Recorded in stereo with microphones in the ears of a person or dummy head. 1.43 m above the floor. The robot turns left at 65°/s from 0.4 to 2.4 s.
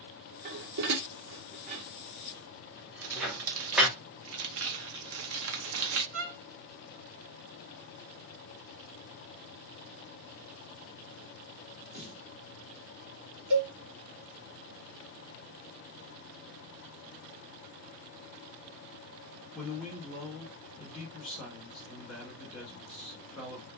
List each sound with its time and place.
0.5 s dishes clattering: 40° right (ahead or behind), 0.8 m; by 4.0 s centre (ahead or behind), 0.8 m
3.0 s crumpling: 70° right (ahead or behind), 0.6 m
6.1 s a violin: 65° right (ahead or behind), 1.9 m
11.9 s a snare drum: 75° right (ahead or behind), 2.0 m
13.5 s a cowbell: 65° right (ahead or behind), 1.9 m
19.6 s a man speaking: centre (ahead or behind), 1.6 m